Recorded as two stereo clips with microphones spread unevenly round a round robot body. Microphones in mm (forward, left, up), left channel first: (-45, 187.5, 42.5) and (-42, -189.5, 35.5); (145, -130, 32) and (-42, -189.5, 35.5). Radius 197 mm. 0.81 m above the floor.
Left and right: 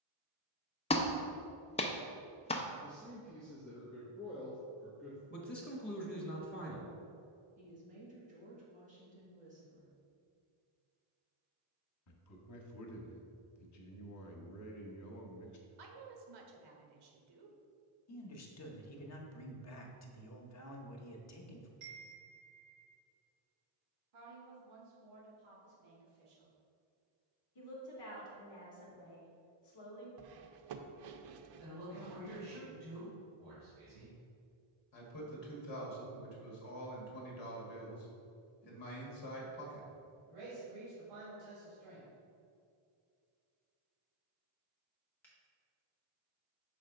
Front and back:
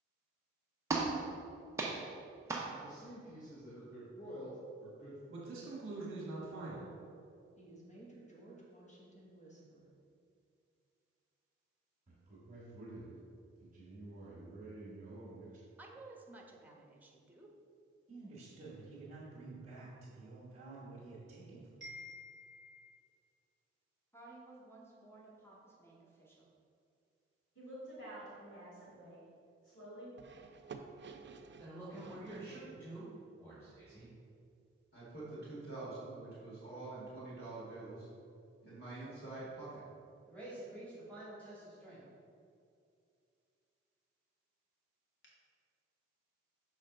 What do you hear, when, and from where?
0.9 s a clap: 140° left, 0.6 m
2.8 s a man speaking: 5° left, 1.2 m
5.3 s a man speaking: 155° left, 1.3 m
7.6 s a woman speaking: 25° right, 1.4 m
12.1 s a man speaking: 135° left, 1.1 m
15.8 s a woman speaking: 80° right, 1.2 m
18.1 s a man speaking: 135° left, 1.0 m
21.8 s a chime: 35° right, 1.9 m
24.1 s a woman speaking: 60° right, 1.5 m
27.6 s a woman speaking: 60° left, 2 m
30.2 s cutlery clinking: 120° right, 0.6 m
31.6 s a man speaking: 60° right, 2.5 m
34.9 s a man speaking: 55° left, 1.7 m
40.3 s a man speaking: 65° right, 2 m
45.2 s a finger snap: 5° left, 1.3 m